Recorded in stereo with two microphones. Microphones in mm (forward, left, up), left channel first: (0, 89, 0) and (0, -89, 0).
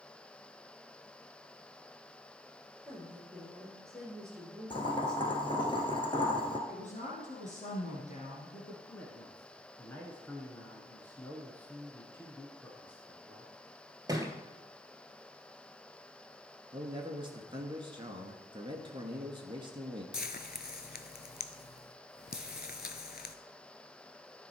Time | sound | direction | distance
2.8 | a woman speaking | 5° left (ahead or behind) | 4.5 m
4.7 | boiling | 30° left (ahead or behind) | 1.4 m
6.7 | a woman speaking | 50° left (ahead or behind) | 2 m
8.8 | a man speaking | 10° left (ahead or behind) | 1.3 m
14.1 | a thud | 20° right (ahead or behind) | 1.2 m
16.7 | a man speaking | 30° right (ahead or behind) | 1.5 m
20.1 | frying | 65° left (ahead or behind) | 0.6 m